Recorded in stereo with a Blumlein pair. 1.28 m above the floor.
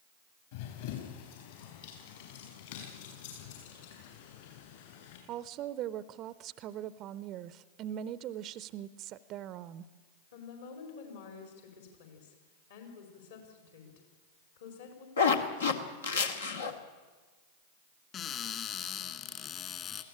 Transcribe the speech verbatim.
Also there were cloths covered upon the earth, and many delicious meats set thereon. From the moment when Marius took his place, and was the substitute, Cosette would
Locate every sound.
0.5 s running footsteps: 55° left, 6 m
5.3 s a woman speaking: 35° right, 0.7 m
10.3 s a woman speaking: 60° left, 5 m
15.2 s a zipper: 70° left, 1.8 m
18.1 s a cupboard door: 30° left, 2.0 m